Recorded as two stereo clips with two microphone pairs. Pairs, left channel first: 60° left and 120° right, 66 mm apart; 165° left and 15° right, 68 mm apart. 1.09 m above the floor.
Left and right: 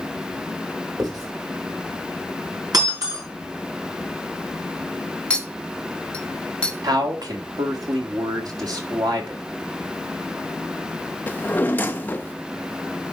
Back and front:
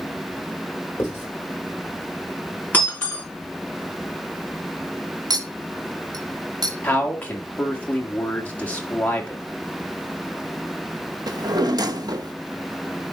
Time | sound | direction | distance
1.0 | writing | 140° right | 4 m
2.7 | breaking glass | 130° right | 4 m
5.3 | a clink | 10° right | 0.9 m
6.8 | a man speaking | 130° right | 1.9 m
11.3 | a drawer | straight ahead | 0.7 m